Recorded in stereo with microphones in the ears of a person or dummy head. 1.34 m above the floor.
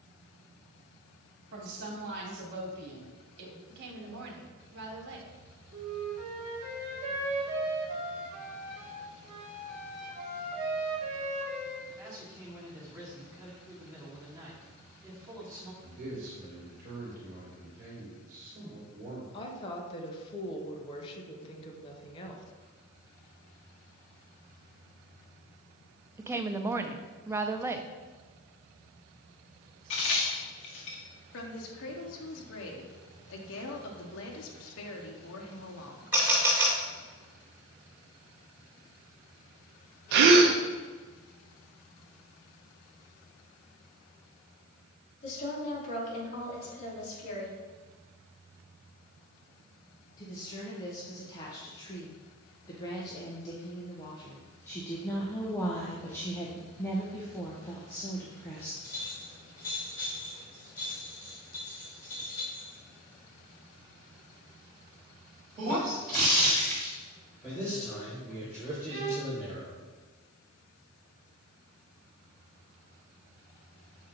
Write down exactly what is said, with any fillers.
For the sunrise above you. It came in the morning, rather late. As it came when it has risen, cut it through the middle with a knife. It's full of smoke. This, when I returned to our companion, is somewhat warm. I thought that a fool would worship and think of nothing else. It came in the morning, rather late. From his cradle to his grave, a gale of the blandest prosperity bore him along. The storm now broke in all its pitiless fury. To the stern of this was attached a tree, the branch end dipping in the water. She did not know why, but she had never before felt so depressed. What? By this time, we had drifted into the narrow.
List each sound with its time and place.
1.5 s a woman speaking: 60° right (ahead or behind), 2 m
3.7 s a woman speaking: 60° right (ahead or behind), 1.4 m
5.7 s a flute: 45° right (ahead or behind), 1.8 m
11.9 s a man speaking: 20° right (ahead or behind), 3 m
15.8 s a man speaking: 50° right (ahead or behind), 2 m
19.3 s a woman speaking: 25° left (ahead or behind), 1.0 m
26.2 s a woman speaking: 15° right (ahead or behind), 0.5 m
29.9 s a crack: 35° left (ahead or behind), 0.7 m
31.3 s a woman speaking: 75° left (ahead or behind), 0.9 m
36.1 s a camera shutter: 10° right (ahead or behind), 0.8 m
40.1 s a gasp: 55° right (ahead or behind), 0.6 m
45.2 s a woman speaking: 40° left (ahead or behind), 2.5 m
50.2 s a woman speaking: 20° left (ahead or behind), 0.9 m
54.7 s a woman speaking: 15° left (ahead or behind), 0.8 m
58.8 s a clink: 20° left (ahead or behind), 3 m
65.6 s breaking glass: 30° right (ahead or behind), 1.3 m
67.4 s a man speaking: 5° left (ahead or behind), 2.5 m
68.9 s a violin: 60° right (ahead or behind), 2.5 m